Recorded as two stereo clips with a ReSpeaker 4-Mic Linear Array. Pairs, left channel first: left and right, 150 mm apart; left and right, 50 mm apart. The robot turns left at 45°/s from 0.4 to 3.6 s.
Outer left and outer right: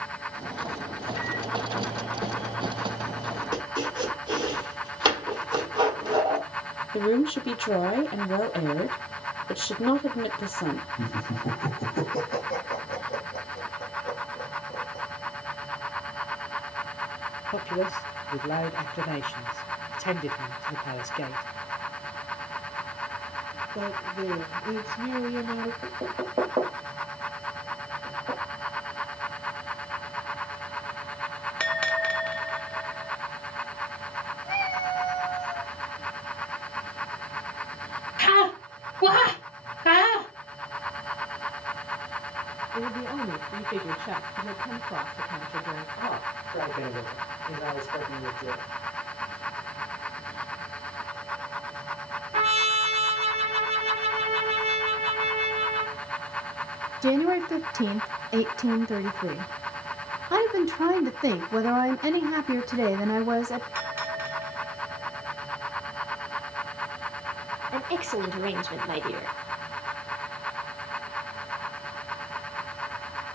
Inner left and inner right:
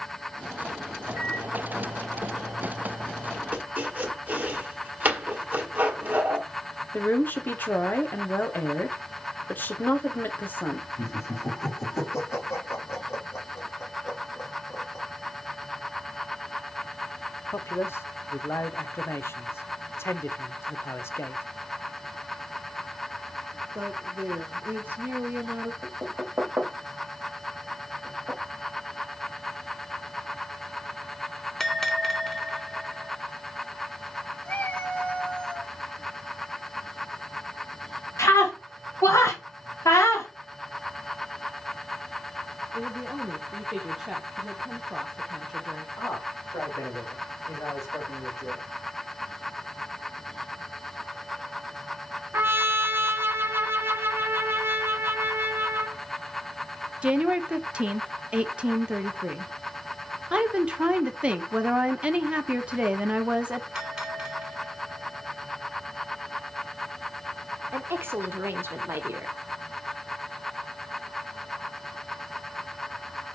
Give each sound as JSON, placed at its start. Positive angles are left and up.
{"t": 1.0, "sound": "a microwave", "azimuth_deg": -140, "distance_m": 3.0}
{"t": 3.5, "sound": "chopping", "side_deg": -30, "distance_m": 1.4}
{"t": 6.9, "sound": "a woman speaking", "side_deg": 40, "distance_m": 1.2}
{"t": 11.0, "sound": "laughter", "side_deg": 80, "distance_m": 2.5}
{"t": 17.5, "sound": "a man speaking", "side_deg": 55, "distance_m": 0.6}
{"t": 23.8, "sound": "a woman speaking", "side_deg": -40, "distance_m": 1.6}
{"t": 25.8, "sound": "knocking", "side_deg": -40, "distance_m": 1.8}
{"t": 31.6, "sound": "a bell", "side_deg": 5, "distance_m": 0.8}
{"t": 34.5, "sound": "a cat meowing", "side_deg": 30, "distance_m": 2.5}
{"t": 38.2, "sound": "a scream", "side_deg": 80, "distance_m": 1.7}
{"t": 42.7, "sound": "a woman speaking", "side_deg": -10, "distance_m": 1.0}
{"t": 46.0, "sound": "a man speaking", "side_deg": 85, "distance_m": 3.5}
{"t": 52.3, "sound": "a trumpet", "side_deg": -45, "distance_m": 0.8}
{"t": 57.0, "sound": "a woman speaking", "side_deg": -25, "distance_m": 0.9}
{"t": 63.8, "sound": "a bell", "side_deg": -15, "distance_m": 2.5}
{"t": 67.7, "sound": "a woman speaking", "side_deg": -50, "distance_m": 1.0}